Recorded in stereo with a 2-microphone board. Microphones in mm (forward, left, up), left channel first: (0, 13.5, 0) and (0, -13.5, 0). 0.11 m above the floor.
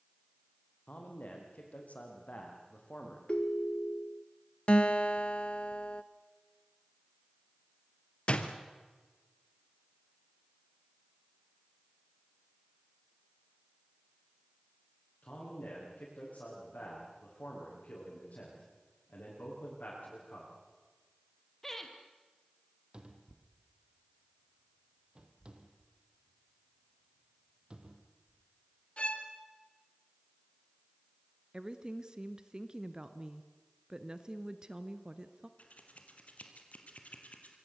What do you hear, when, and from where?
0.9 s a man speaking: 75° left (ahead or behind), 5.5 m; by 3.2 s 60° left (ahead or behind), 5.5 m
3.3 s a ringtone: 45° left (ahead or behind), 0.7 m
4.7 s a guitar: 50° left (ahead or behind), 1.0 m
8.3 s a door slam: 45° left (ahead or behind), 1.7 m
15.2 s a man speaking: 75° left (ahead or behind), 9.5 m
21.6 s laughter: 15° left (ahead or behind), 3 m
22.9 s a cupboard door: 40° right (ahead or behind), 2.5 m
29.0 s a violin: 45° left (ahead or behind), 2.0 m
31.5 s a woman speaking: 30° right (ahead or behind), 1.4 m
35.6 s scissors: 60° left (ahead or behind), 3 m